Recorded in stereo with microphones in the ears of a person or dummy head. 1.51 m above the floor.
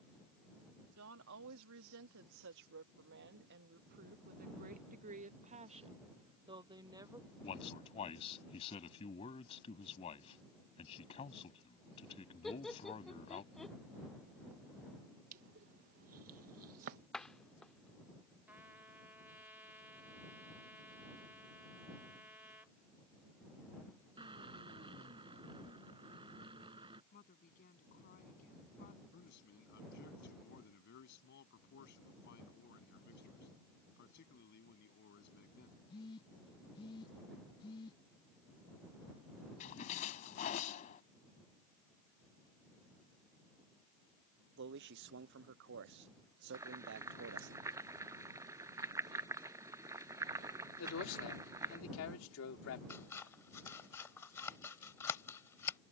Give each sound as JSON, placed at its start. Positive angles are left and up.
{"t": 1.0, "sound": "a woman speaking", "side_deg": -80}
{"t": 7.4, "sound": "a man speaking", "side_deg": 35}
{"t": 12.4, "sound": "laughter", "side_deg": 0}
{"t": 15.3, "sound": "crushing", "side_deg": -45}
{"t": 17.1, "sound": "a door slam", "side_deg": 0}
{"t": 18.5, "sound": "a trumpet", "side_deg": -5}
{"t": 24.2, "sound": "a drill", "side_deg": -30}
{"t": 27.1, "sound": "a woman speaking", "side_deg": 50}
{"t": 29.1, "sound": "a man speaking", "side_deg": 60}
{"t": 35.9, "sound": "a phone buzzing", "side_deg": 25}
{"t": 39.6, "sound": "a splash", "side_deg": 45}
{"t": 44.6, "sound": "a man speaking", "side_deg": -65}
{"t": 46.5, "sound": "boiling", "side_deg": -20}
{"t": 50.8, "sound": "a man speaking", "side_deg": 80}
{"t": 52.9, "sound": "scissors", "side_deg": 20}